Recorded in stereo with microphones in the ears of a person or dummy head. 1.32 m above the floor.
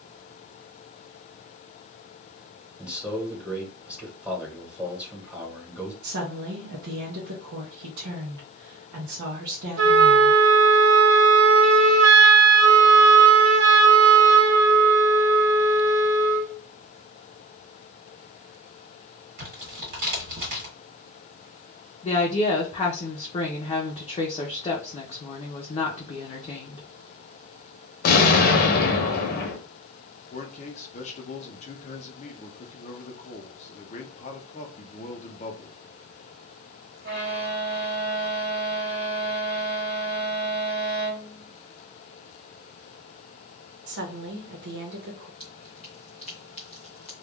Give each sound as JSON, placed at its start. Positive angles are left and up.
{"t": 2.8, "sound": "a man speaking", "side_deg": -5, "distance_m": 1.2}
{"t": 6.0, "sound": "a woman speaking", "side_deg": -65, "distance_m": 0.6}
{"t": 9.8, "sound": "a flute", "side_deg": -75, "distance_m": 0.7}
{"t": 19.4, "sound": "tearing paper", "side_deg": -50, "distance_m": 1.6}
{"t": 22.0, "sound": "a woman speaking", "side_deg": 30, "distance_m": 0.5}
{"t": 28.0, "sound": "an explosion", "side_deg": 50, "distance_m": 0.8}
{"t": 30.3, "sound": "a man speaking", "side_deg": 30, "distance_m": 0.6}
{"t": 37.0, "sound": "a violin", "side_deg": -55, "distance_m": 1.5}
{"t": 43.9, "sound": "a woman speaking", "side_deg": -65, "distance_m": 0.9}
{"t": 45.4, "sound": "dripping", "side_deg": -5, "distance_m": 1.6}